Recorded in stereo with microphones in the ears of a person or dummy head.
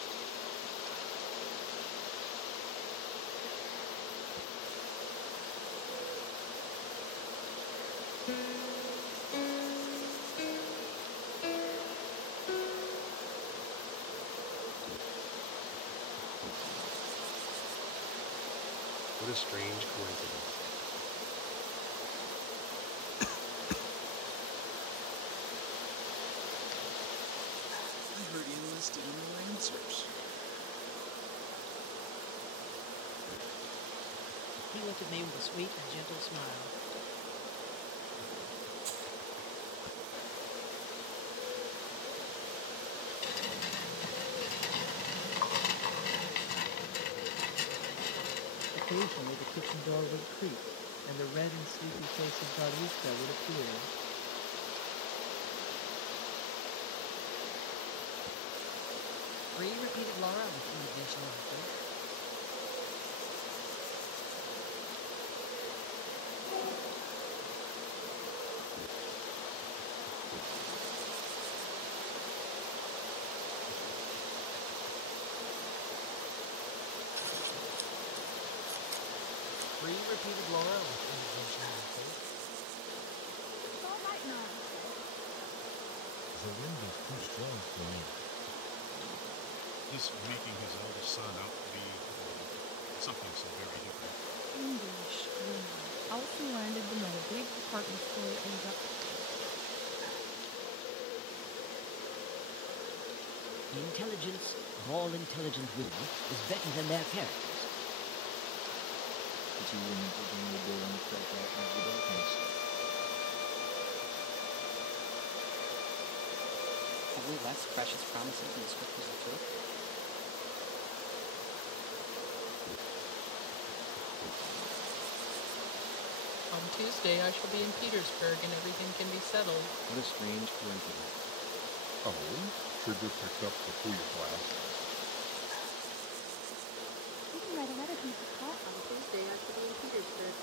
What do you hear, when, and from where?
8.3 s a piano: 45° left (ahead or behind)
19.2 s a man speaking: 5° left (ahead or behind)
23.2 s a cough: 60° left (ahead or behind)
28.1 s a man speaking: 75° right (ahead or behind)
34.7 s a man speaking: 35° left (ahead or behind)
38.9 s a dropped coin: 30° right (ahead or behind)
43.2 s dripping: 40° left (ahead or behind)
48.8 s a man speaking: 85° left
59.6 s a man speaking: 75° left (ahead or behind)
66.4 s a shout: 45° left (ahead or behind)
77.2 s scissors: 15° right (ahead or behind)
79.8 s a man speaking: 75° left (ahead or behind)
83.7 s a woman speaking: 40° left (ahead or behind)
86.3 s a man speaking: 55° left (ahead or behind)
89.9 s a man speaking: 70° left (ahead or behind)
94.5 s a woman speaking: 5° right (ahead or behind)
96.1 s a woman speaking: 10° right (ahead or behind)
103.7 s a man speaking: 10° left (ahead or behind)
109.6 s a man speaking: 45° left (ahead or behind)
111.4 s a violin: 65° left (ahead or behind)
117.2 s a man speaking: 30° right (ahead or behind)
126.5 s a woman speaking: 80° left
129.9 s a man speaking: 25° left (ahead or behind)
132.0 s a man speaking: 15° right (ahead or behind)
137.3 s a woman speaking: 10° left (ahead or behind)
138.7 s a woman speaking: 60° right (ahead or behind)